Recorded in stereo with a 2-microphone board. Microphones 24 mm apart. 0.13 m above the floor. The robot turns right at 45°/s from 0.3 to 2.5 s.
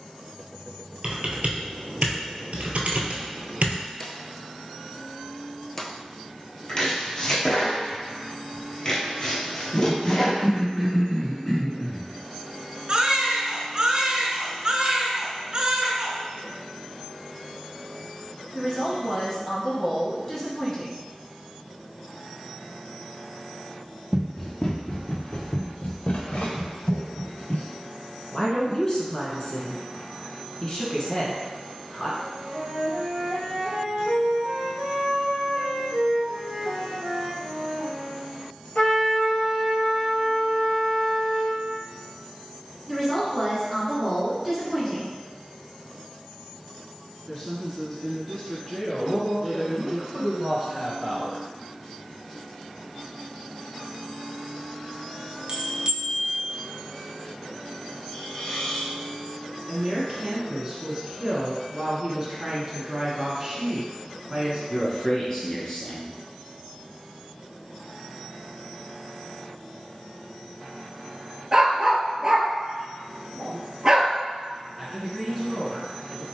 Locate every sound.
1.0 s typing on a keyboard: 35° right (ahead or behind), 1.0 m; by 3.8 s 60° right (ahead or behind), 1.0 m
4.0 s a drawer: 10° left (ahead or behind), 0.6 m
6.7 s chopping: 30° left (ahead or behind), 1.5 m
9.7 s a cough: 10° left (ahead or behind), 1.2 m
12.9 s a baby crying: 35° right (ahead or behind), 0.7 m
18.5 s a woman speaking: 20° left (ahead or behind), 1.5 m
24.1 s running footsteps: 10° left (ahead or behind), 0.9 m; by 27.7 s 70° left (ahead or behind), 2 m
28.3 s a woman speaking: 25° left (ahead or behind), 1.1 m
32.2 s a flute: 35° right (ahead or behind), 1.3 m
38.8 s a trumpet: 60° left (ahead or behind), 1.5 m
42.9 s a woman speaking: 5° left (ahead or behind), 1.7 m
47.3 s a woman speaking: 20° left (ahead or behind), 1.2 m
49.0 s a man speaking: centre (ahead or behind), 1.1 m
55.5 s a bell: 40° right (ahead or behind), 0.9 m
58.1 s a hiss: 35° left (ahead or behind), 0.9 m
59.7 s a woman speaking: 20° right (ahead or behind), 1.1 m
64.7 s a man speaking: 30° left (ahead or behind), 1.3 m
71.5 s a dog barking: 25° right (ahead or behind), 0.7 m
74.8 s a man speaking: 5° left (ahead or behind), 1.1 m